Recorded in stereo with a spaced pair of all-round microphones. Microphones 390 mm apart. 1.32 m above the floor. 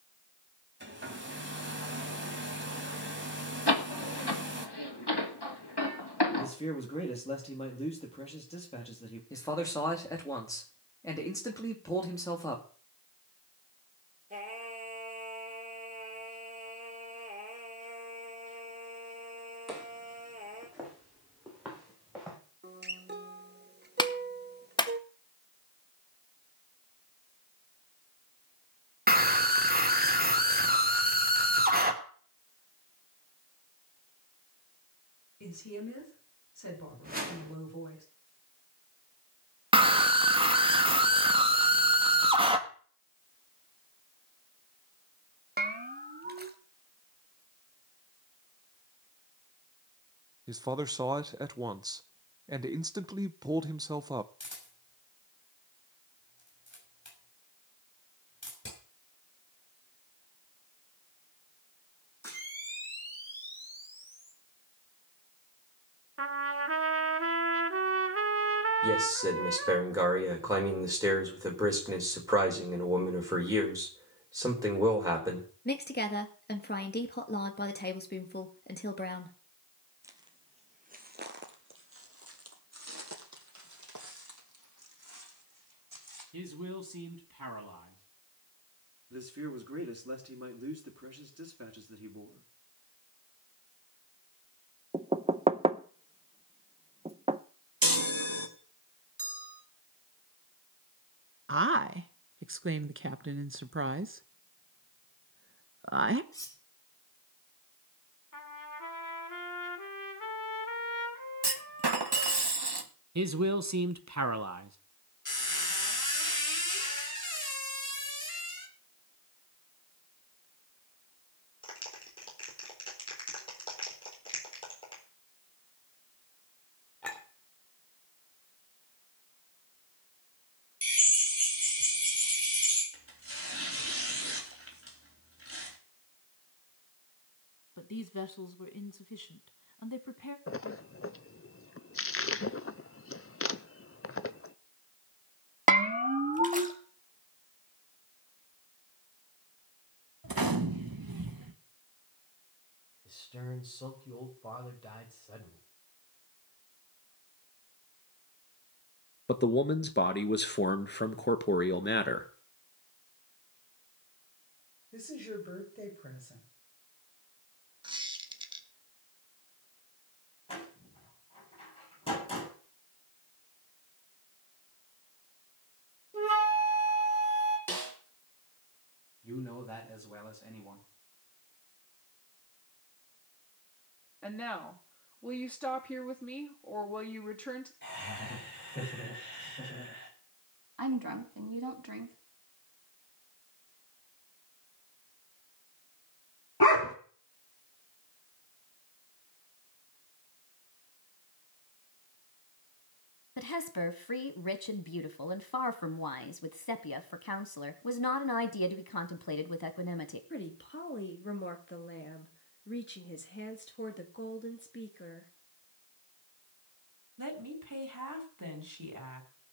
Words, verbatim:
His fear was greatest lest he might lose the precious dispatches that he... His father saw it at once, and instantly pulled himself up. Is he a myth? Said Barbara in a low voice. His father saw it at once, and instantly pulled himself up. Yes, said Miss Berengaria, climbing the stairs with a briskness surprising in a woman of her years. Something will happen. Mix together and fry in deep hot lard by the tablespoonful until brown. His will seemed paralyzed. His fear was greatest lest he might lose the precious dispatches that he bore. I, exclaimed the captain in surprise. I... His will seemed paralyzed. But these vessels were insufficient, and they prepared... His stern, sulky old father died suddenly. But the woman's body was formed from corporeal matter. This is your birthday present. You know that as well as anyone. And now, will you stop here with me, or will you return to... I'm drunk, and you don't drink. But Hesper, free, rich, and beautiful, and far from wise, with Sepia for counselor, was not an idea to be contemplated with equanimity. Pretty Polly, remarked the lamb, reaching his hands toward the golden speaker. Let me pay half, then, she asked.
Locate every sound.
0.8 s a hair dryer: 30° right (ahead or behind), 2 m
3.7 s a door slam: 85° left, 2 m
6.3 s a man speaking: 15° left (ahead or behind), 3 m
9.3 s a man speaking: 10° left (ahead or behind), 3 m
14.3 s singing: 20° right (ahead or behind), 3.5 m
19.7 s footsteps: centre (ahead or behind), 5 m
22.6 s a guitar: 25° right (ahead or behind), 1.0 m
24.0 s a clap: 10° left (ahead or behind), 0.8 m
29.1 s a scream: 20° right (ahead or behind), 3 m
35.4 s a woman speaking: 45° left (ahead or behind), 6 m
37.0 s a whoosh: 20° right (ahead or behind), 3 m
39.7 s a scream: 15° right (ahead or behind), 1.8 m
45.6 s a bell: 25° right (ahead or behind), 1.3 m
50.5 s a man speaking: 10° right (ahead or behind), 0.7 m
54.4 s a camera shutter: 40° left (ahead or behind), 6.5 m
58.6 s hammering: 30° left (ahead or behind), 8 m
62.2 s a camera shutter: 5° left (ahead or behind), 5.5 m
66.2 s a trumpet: 35° right (ahead or behind), 0.7 m
68.8 s a man speaking: 10° right (ahead or behind), 4 m
75.7 s a woman speaking: 25° left (ahead or behind), 1.8 m
80.0 s footsteps: 5° right (ahead or behind), 1.6 m; by 86.2 s 55° right (ahead or behind), 4 m
86.3 s a man speaking: 60° right (ahead or behind), 2.5 m
89.1 s a man speaking: 40° right (ahead or behind), 2.5 m
94.9 s knocking: 15° right (ahead or behind), 0.6 m
97.8 s a chime: 60° right (ahead or behind), 2.5 m
99.2 s a bell: 35° right (ahead or behind), 2 m
101.5 s a woman speaking: 30° right (ahead or behind), 0.8 m
106.3 s cutlery clinking: 10° left (ahead or behind), 2 m
108.3 s a trumpet: 55° left (ahead or behind), 2.0 m
111.4 s a clunk: 75° right (ahead or behind), 1.2 m
113.2 s a man speaking: 45° right (ahead or behind), 1.0 m
115.2 s a squeak: 50° left (ahead or behind), 2 m
121.6 s a clap: 15° left (ahead or behind), 4 m
127.0 s a clink: 5° left (ahead or behind), 3 m
130.8 s a drill: 5° left (ahead or behind), 9.5 m
132.9 s tearing paper: 35° right (ahead or behind), 3.5 m
137.8 s a woman speaking: 55° left (ahead or behind), 1.5 m
140.5 s a splash: 35° left (ahead or behind), 0.6 m
145.7 s a bell: 20° right (ahead or behind), 1.5 m
150.2 s a gunshot: 60° right (ahead or behind), 1.0 m
153.1 s a man speaking: 10° left (ahead or behind), 5.5 m
159.3 s a man speaking: 25° left (ahead or behind), 1.2 m
164.9 s a woman speaking: 20° left (ahead or behind), 7 m
167.8 s a squeak: 10° right (ahead or behind), 1.2 m
170.5 s a door slam: 15° left (ahead or behind), 7.5 m
176.1 s a flute: 15° right (ahead or behind), 4 m
177.7 s a snare drum: 5° left (ahead or behind), 7.5 m
179.2 s a man speaking: 5° left (ahead or behind), 7 m
184.2 s a woman speaking: 5° left (ahead or behind), 2.5 m
187.8 s laughter: 30° left (ahead or behind), 9 m
190.8 s a woman speaking: 60° right (ahead or behind), 3 m
196.6 s a dog barking: 65° left (ahead or behind), 3 m
203.4 s a woman speaking: 65° left (ahead or behind), 1.1 m
210.3 s a woman speaking: 30° left (ahead or behind), 2 m
217.2 s a woman speaking: 55° right (ahead or behind), 3.5 m